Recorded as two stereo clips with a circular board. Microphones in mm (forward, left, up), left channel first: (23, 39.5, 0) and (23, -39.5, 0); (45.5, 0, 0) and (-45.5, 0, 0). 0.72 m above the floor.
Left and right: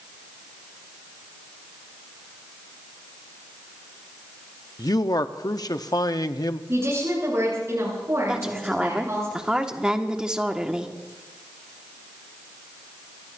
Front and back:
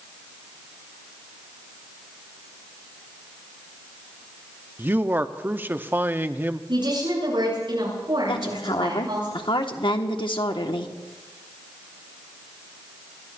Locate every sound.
4.8 s a man speaking: 115° left, 0.9 m
6.7 s a woman speaking: 145° right, 8.5 m
8.3 s a woman speaking: 15° right, 1.4 m